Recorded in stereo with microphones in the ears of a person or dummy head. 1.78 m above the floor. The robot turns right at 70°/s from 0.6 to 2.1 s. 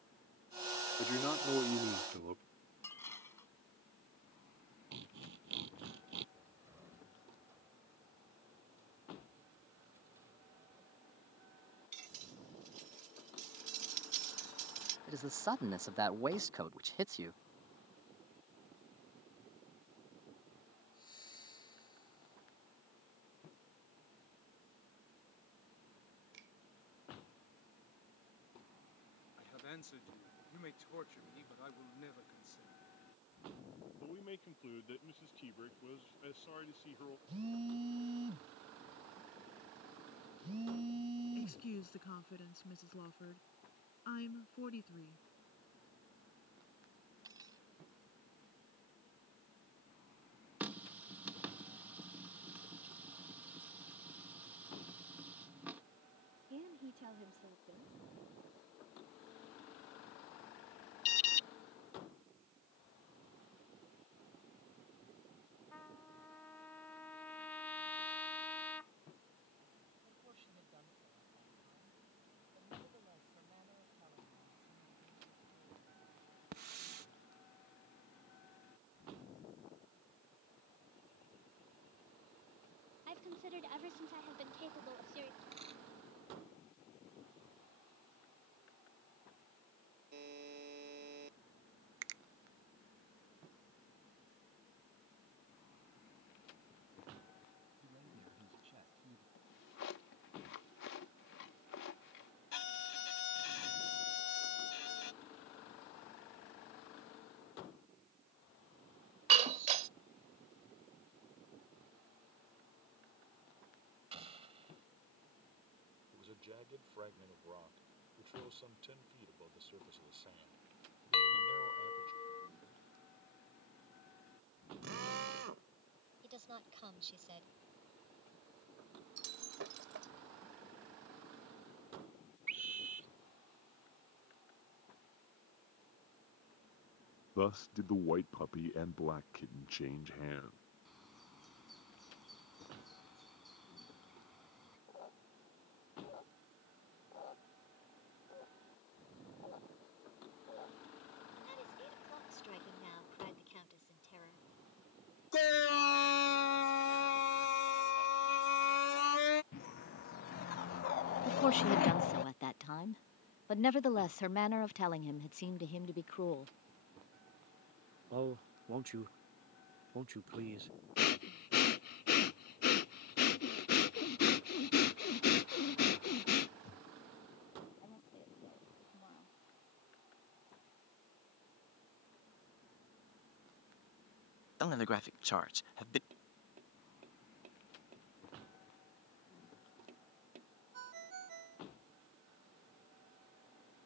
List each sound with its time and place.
1.0 s a man speaking: 150° left; by 2.4 s 135° right
2.8 s dishes clattering: 20° left (ahead or behind)
4.9 s sawing: 70° right (ahead or behind)
6.3 s a cupboard door: 10° right (ahead or behind)
11.9 s cutlery clinking: 45° right (ahead or behind)
15.1 s a man speaking: 15° right (ahead or behind)
20.9 s a whoosh: 30° left (ahead or behind)
26.3 s a finger snap: 70° right (ahead or behind)
29.4 s a man speaking: 70° left (ahead or behind)
34.0 s a man speaking: 40° left (ahead or behind)
37.3 s a phone buzzing: 30° right (ahead or behind)
41.4 s a woman speaking: 55° left (ahead or behind)
47.2 s cutlery clinking: 15° right (ahead or behind)
50.6 s a running tap: 10° right (ahead or behind)
56.5 s a woman speaking: 40° right (ahead or behind)
61.0 s an alarm: 40° left (ahead or behind)
65.7 s a trumpet: 10° left (ahead or behind)
70.0 s a woman speaking: 30° right (ahead or behind)
76.5 s a hiss: 50° right (ahead or behind)
83.1 s a woman speaking: 45° right (ahead or behind)
85.4 s a dropped coin: 30° right (ahead or behind)
90.1 s a buzzer: 50° right (ahead or behind)
92.0 s a finger snap: 65° right (ahead or behind)
97.8 s a man speaking: 30° right (ahead or behind)
99.3 s a drawer: 55° left (ahead or behind)
102.5 s a violin: 75° left (ahead or behind)
109.3 s breaking glass: 40° right (ahead or behind)
114.1 s an explosion: 25° right (ahead or behind)
116.1 s a man speaking: 25° right (ahead or behind)
121.1 s a bell: 25° left (ahead or behind)
124.8 s a drill: 55° right (ahead or behind)
126.2 s a woman speaking: 35° right (ahead or behind)
129.2 s breaking glass: 65° right (ahead or behind)
132.5 s a scream: 40° right (ahead or behind)
137.3 s a man speaking: 70° left (ahead or behind)
140.8 s a bird: 5° left (ahead or behind)
144.9 s a squeak: 35° left (ahead or behind)
151.4 s a woman speaking: 45° left (ahead or behind)
155.3 s a shout: 80° left
159.5 s a whoosh: 50° left (ahead or behind)
161.2 s a woman speaking: 45° left (ahead or behind)
168.1 s a man speaking: 45° right (ahead or behind)
171.0 s breathing: 60° left (ahead or behind)
177.8 s a woman speaking: 30° left (ahead or behind)
184.6 s a man speaking: 80° left
186.1 s tapping: 35° right (ahead or behind)
190.7 s a ringtone: 55° right (ahead or behind)